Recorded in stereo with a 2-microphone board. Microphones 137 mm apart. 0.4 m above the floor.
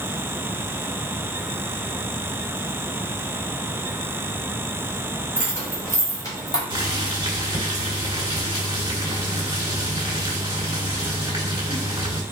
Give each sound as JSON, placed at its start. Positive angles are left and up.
{"t": 5.4, "sound": "keys jangling", "side_deg": 15, "distance_m": 1.7}
{"t": 6.7, "sound": "boiling", "side_deg": -40, "distance_m": 1.9}